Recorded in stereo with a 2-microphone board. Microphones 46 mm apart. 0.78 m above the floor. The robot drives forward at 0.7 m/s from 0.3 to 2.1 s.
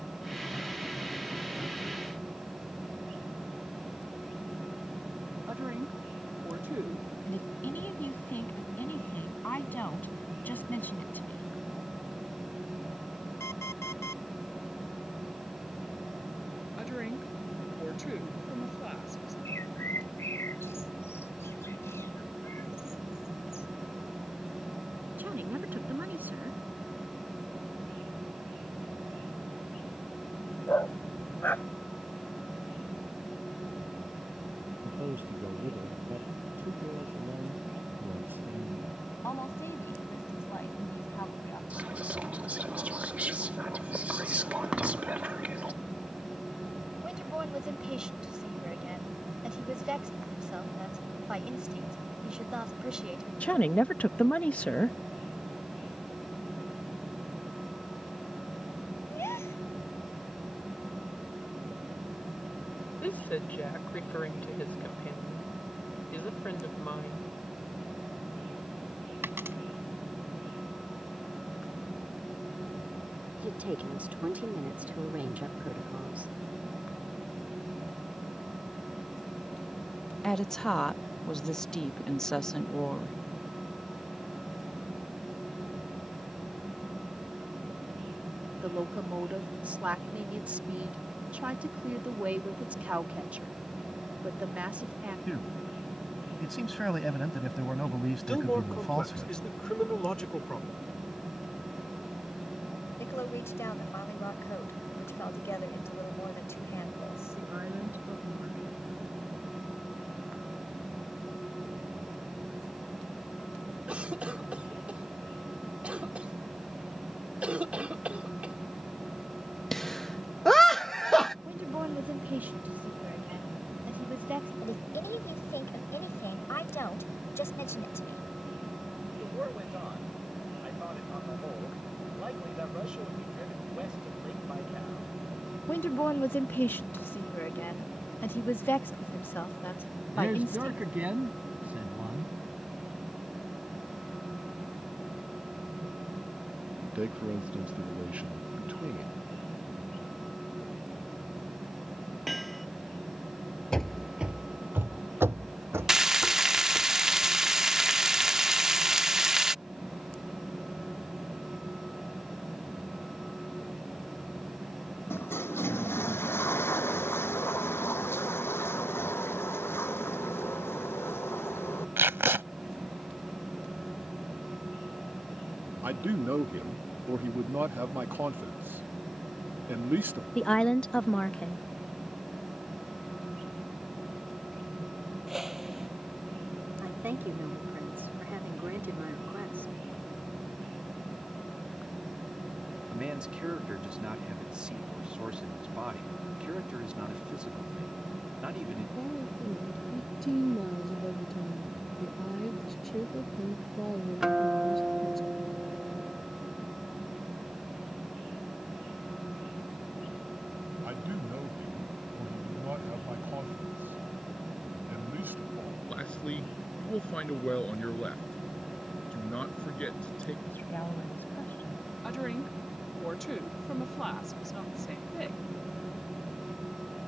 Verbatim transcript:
A drink or two. And if any of you think of anything I don't, just mention it to me. A drink or two from the flasks. Johnny never took the money, sir. Supposed to go with her, but two girls alone were standing up. Almost Daisy risked his life, and he's probably off. So the salt was used to reduce fat and Grace wanted to Patrick. Winterbourne was impatient to see her again, and he was vexed with himself that, by instinct, he should thus appreciate her. Channing never took the money, sir. This, said Jack, referring to his companion, is a friend of mine. It had taken us twenty minutes to arrange our protocols. At its heart was this deep, incessant roaring. The locomotive, slackening its speed, tried to clear the way with its cowcatcher, but the massive animal... It seems fairly evident that if there were no beliefs, there could be no falsehoods. Is the criminological problem. Niccolo reached down the finely wrought coat, which fell together into little more than two handfuls. The island of Marshall. Winterbourne was impatient to see her again, and he was vexed. But if any of you think of anything I don't, just mention it to me. The war went on. I thought it, on the whole, likely that Russia would be driven west of Lake Baikal. Winterbourne was impatient to see her again, and he was vexed with himself that, by There's instinct... dark again, said one. Take, for instance, the relation between. I do know him, or he would not have my confidence. And least of the island of Marken. I thank you, noble prince, for having granted my request. A man's character does not have its seat or source in his body. Character is not a physical thing, not even in... Far ahead, eighteen miles above the town, the eye of this cheerful prince following noticed its... I do know him, or he would not have my confidence. And least of all... Lastly, you will find a well on your left. Do not forget to take... Mister Galloway was questioned. A drink or two from a flask was not the same thing.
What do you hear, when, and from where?
5.5 s a woman speaking: 55° right (ahead or behind)
7.2 s a woman speaking: 45° left (ahead or behind)
13.4 s an alarm clock: 80° left
16.8 s a woman speaking: 5° right (ahead or behind)
19.4 s a bird: 80° left
25.2 s a woman speaking: 45° right (ahead or behind)
30.7 s a dog barking: 45° left (ahead or behind)
34.8 s a man speaking: 50° right (ahead or behind)
39.2 s a woman speaking: 65° left (ahead or behind)
41.7 s whispering: 35° right (ahead or behind)
44.7 s a dropped coin: 20° right (ahead or behind)
47.0 s a woman speaking: 20° right (ahead or behind)
53.4 s a woman speaking: 30° left (ahead or behind)
59.1 s a gasp: 70° left (ahead or behind)
63.0 s a woman speaking: 40° left (ahead or behind)
69.2 s a dropped coin: 60° right (ahead or behind)
73.4 s a woman speaking: 35° right (ahead or behind)
80.2 s a woman speaking: 10° left (ahead or behind)
88.6 s a woman speaking: 30° right (ahead or behind)
95.3 s a man speaking: centre (ahead or behind)
98.3 s a man speaking: 20° left (ahead or behind)
103.0 s a woman speaking: 75° left (ahead or behind)
107.3 s a woman speaking: 45° right (ahead or behind)
113.9 s a cough: 30° right (ahead or behind)
119.7 s laughter: 10° left (ahead or behind)
121.5 s a woman speaking: 40° right (ahead or behind)
124.6 s a woman speaking: 70° left (ahead or behind)
129.2 s a man speaking: 20° right (ahead or behind)
135.7 s a woman speaking: 50° left (ahead or behind)
140.2 s a man speaking: 35° right (ahead or behind)
146.9 s a man speaking: 30° right (ahead or behind)
152.3 s hammering: centre (ahead or behind)
153.7 s running footsteps: 15° left (ahead or behind); by 156.9 s 75° right (ahead or behind)
155.9 s frying: 10° right (ahead or behind)
165.1 s a toilet flushing: 60° left (ahead or behind)
172.0 s tape being pulled: 65° right (ahead or behind)
175.8 s a man speaking: 50° right (ahead or behind)
180.3 s a woman speaking: 20° left (ahead or behind)
185.3 s a whoosh: 10° right (ahead or behind)
186.8 s a woman speaking: 50° right (ahead or behind)
192.9 s a man speaking: 20° right (ahead or behind)
198.9 s a woman speaking: 5° left (ahead or behind)
204.2 s a guitar: 10° right (ahead or behind)
210.8 s a man speaking: 50° right (ahead or behind)
215.9 s a man speaking: 25° left (ahead or behind)
220.4 s a woman speaking: 45° left (ahead or behind)
222.0 s a woman speaking: 5° left (ahead or behind)